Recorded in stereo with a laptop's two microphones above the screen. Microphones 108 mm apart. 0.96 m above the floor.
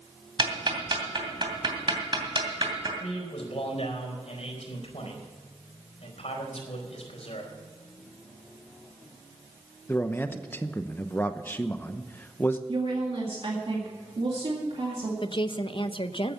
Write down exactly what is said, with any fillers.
The tree was blown down in eighteen twenty, and part of its wood is preserved. The romantic temperament of Robert Schumann was... Your illness, I think, will soon pass. But Jason answered gently.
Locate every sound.
0.4 s ticking: 45° right (ahead or behind), 2.5 m
3.0 s a man speaking: 75° left (ahead or behind), 4 m
9.9 s a man speaking: 20° left (ahead or behind), 0.8 m
12.7 s a woman speaking: 55° right (ahead or behind), 2.0 m
15.2 s a woman speaking: 55° left (ahead or behind), 0.7 m